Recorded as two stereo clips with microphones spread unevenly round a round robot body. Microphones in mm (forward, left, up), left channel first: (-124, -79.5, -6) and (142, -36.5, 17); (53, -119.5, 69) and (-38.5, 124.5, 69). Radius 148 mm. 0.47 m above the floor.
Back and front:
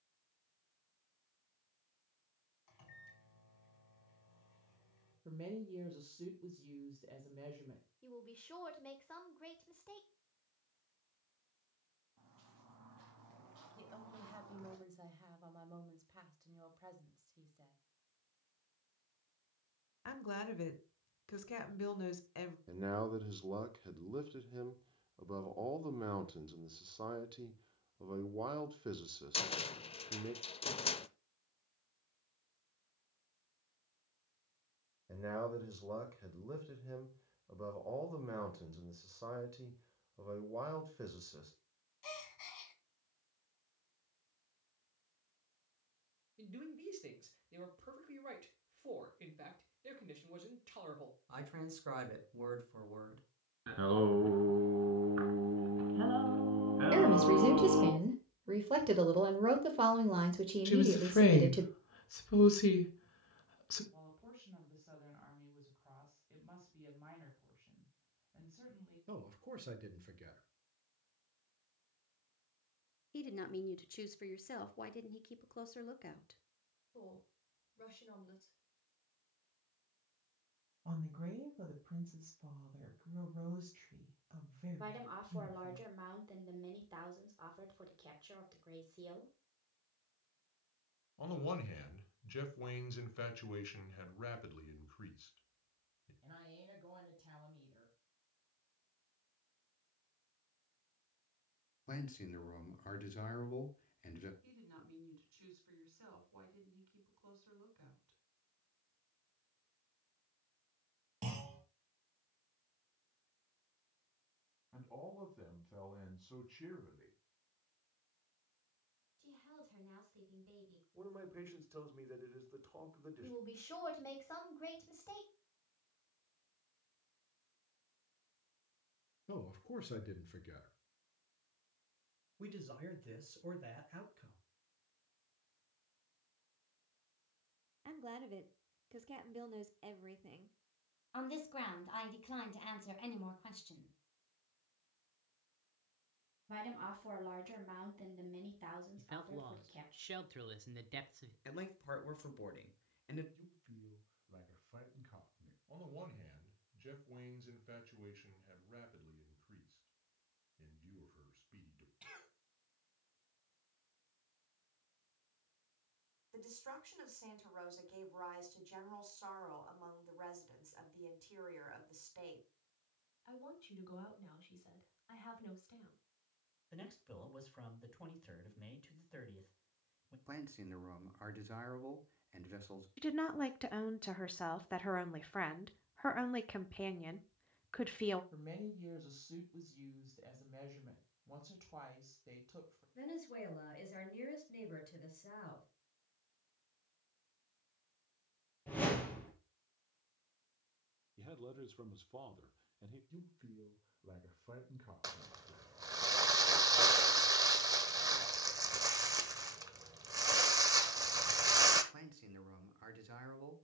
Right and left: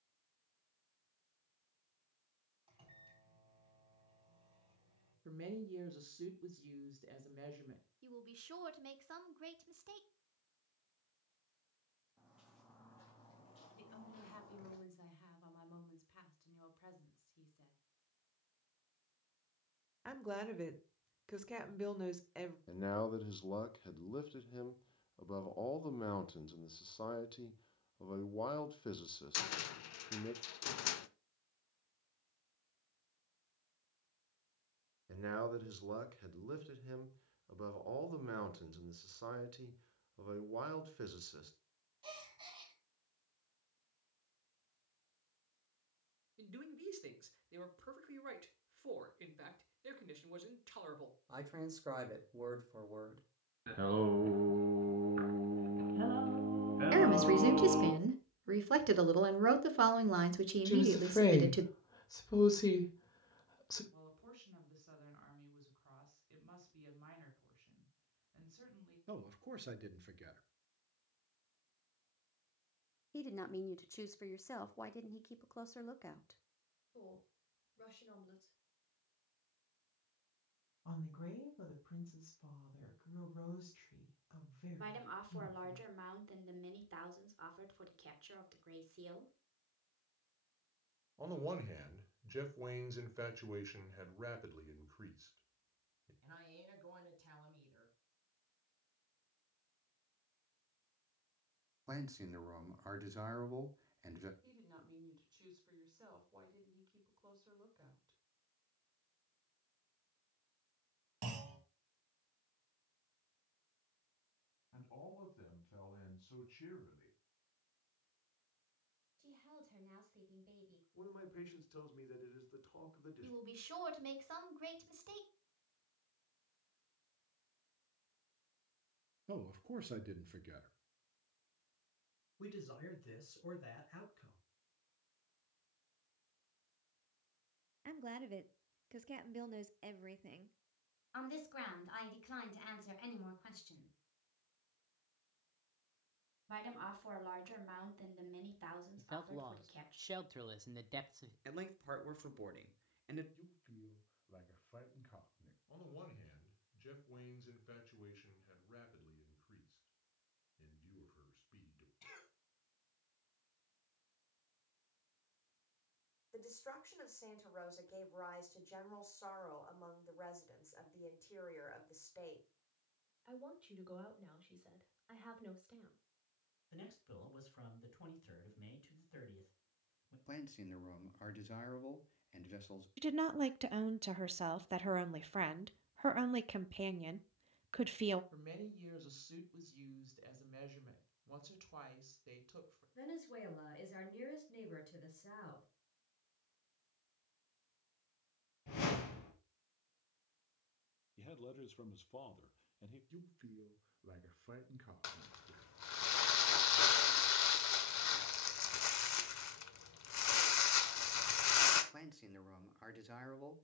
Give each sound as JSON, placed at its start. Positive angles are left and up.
{"t": 2.7, "sound": "a microwave", "azimuth_deg": 180, "distance_m": 4.0}
{"t": 5.2, "sound": "a woman speaking", "azimuth_deg": 80, "distance_m": 1.4}
{"t": 8.0, "sound": "a woman speaking", "azimuth_deg": 105, "distance_m": 1.2}
{"t": 12.2, "sound": "footsteps", "azimuth_deg": 30, "distance_m": 2.0}
{"t": 13.8, "sound": "a woman speaking", "azimuth_deg": -70, "distance_m": 2.5}
{"t": 20.1, "sound": "a woman speaking", "azimuth_deg": -160, "distance_m": 1.5}
{"t": 22.7, "sound": "a man speaking", "azimuth_deg": -40, "distance_m": 1.0}
{"t": 29.3, "sound": "a cupboard door", "azimuth_deg": -100, "distance_m": 0.6}
{"t": 35.1, "sound": "a man speaking", "azimuth_deg": 90, "distance_m": 1.5}
{"t": 42.0, "sound": "a gasp", "azimuth_deg": -175, "distance_m": 2.0}
{"t": 46.4, "sound": "a man speaking", "azimuth_deg": 75, "distance_m": 2.0}
{"t": 51.3, "sound": "a man speaking", "azimuth_deg": 35, "distance_m": 2.0}
{"t": 53.7, "sound": "singing", "azimuth_deg": 55, "distance_m": 1.7}
{"t": 56.9, "sound": "a woman speaking", "azimuth_deg": 80, "distance_m": 1.5}
{"t": 60.6, "sound": "a woman speaking", "azimuth_deg": -145, "distance_m": 2.0}
{"t": 63.9, "sound": "a woman speaking", "azimuth_deg": 95, "distance_m": 3.0}
{"t": 69.1, "sound": "a man speaking", "azimuth_deg": 70, "distance_m": 1.2}
{"t": 73.1, "sound": "a woman speaking", "azimuth_deg": -145, "distance_m": 1.1}
{"t": 76.9, "sound": "a woman speaking", "azimuth_deg": -120, "distance_m": 3.5}
{"t": 80.8, "sound": "a woman speaking", "azimuth_deg": -50, "distance_m": 2.0}
{"t": 84.8, "sound": "a woman speaking", "azimuth_deg": 85, "distance_m": 2.5}
{"t": 91.2, "sound": "a man speaking", "azimuth_deg": -170, "distance_m": 1.8}
{"t": 96.2, "sound": "a woman speaking", "azimuth_deg": 85, "distance_m": 5.0}
{"t": 101.9, "sound": "a man speaking", "azimuth_deg": 180, "distance_m": 1.5}
{"t": 104.4, "sound": "a woman speaking", "azimuth_deg": 35, "distance_m": 5.0}
{"t": 111.2, "sound": "a clunk", "azimuth_deg": 80, "distance_m": 2.5}
{"t": 114.7, "sound": "a man speaking", "azimuth_deg": -80, "distance_m": 3.5}
{"t": 119.2, "sound": "a woman speaking", "azimuth_deg": 55, "distance_m": 5.5}
{"t": 120.9, "sound": "a man speaking", "azimuth_deg": -75, "distance_m": 2.5}
{"t": 123.2, "sound": "a woman speaking", "azimuth_deg": 110, "distance_m": 2.5}
{"t": 129.3, "sound": "a man speaking", "azimuth_deg": 155, "distance_m": 1.0}
{"t": 132.4, "sound": "a man speaking", "azimuth_deg": -50, "distance_m": 3.5}
{"t": 137.8, "sound": "a woman speaking", "azimuth_deg": 75, "distance_m": 0.8}
{"t": 141.1, "sound": "a woman speaking", "azimuth_deg": -105, "distance_m": 3.0}
{"t": 146.5, "sound": "a woman speaking", "azimuth_deg": 75, "distance_m": 3.5}
{"t": 149.0, "sound": "a man speaking", "azimuth_deg": 40, "distance_m": 0.8}
{"t": 151.4, "sound": "a man speaking", "azimuth_deg": 150, "distance_m": 1.3}
{"t": 153.3, "sound": "a man speaking", "azimuth_deg": 15, "distance_m": 2.5}
{"t": 155.7, "sound": "a man speaking", "azimuth_deg": -50, "distance_m": 2.0}
{"t": 162.0, "sound": "a cough", "azimuth_deg": -75, "distance_m": 6.0}
{"t": 166.3, "sound": "a woman speaking", "azimuth_deg": 10, "distance_m": 4.0}
{"t": 173.2, "sound": "a woman speaking", "azimuth_deg": -165, "distance_m": 3.5}
{"t": 176.7, "sound": "a man speaking", "azimuth_deg": -85, "distance_m": 4.0}
{"t": 180.3, "sound": "a man speaking", "azimuth_deg": -70, "distance_m": 1.4}
{"t": 183.0, "sound": "a woman speaking", "azimuth_deg": 125, "distance_m": 0.7}
{"t": 188.3, "sound": "a woman speaking", "azimuth_deg": 90, "distance_m": 2.5}
{"t": 192.9, "sound": "a woman speaking", "azimuth_deg": -115, "distance_m": 5.0}
{"t": 198.7, "sound": "a whoosh", "azimuth_deg": -85, "distance_m": 3.5}
{"t": 201.2, "sound": "a man speaking", "azimuth_deg": -50, "distance_m": 1.0}
{"t": 203.1, "sound": "a man speaking", "azimuth_deg": 85, "distance_m": 1.5}
{"t": 205.0, "sound": "crumpling", "azimuth_deg": -70, "distance_m": 1.2}
{"t": 211.9, "sound": "a man speaking", "azimuth_deg": 20, "distance_m": 1.7}